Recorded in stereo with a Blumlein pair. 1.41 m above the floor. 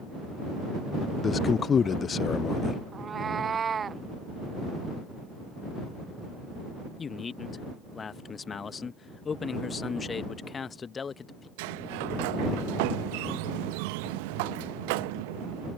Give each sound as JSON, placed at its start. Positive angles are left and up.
{"t": 1.2, "sound": "a man speaking", "azimuth_deg": 20}
{"t": 2.9, "sound": "a cat meowing", "azimuth_deg": -20}
{"t": 7.0, "sound": "a man speaking", "azimuth_deg": 20}
{"t": 11.6, "sound": "a sliding door", "azimuth_deg": -45}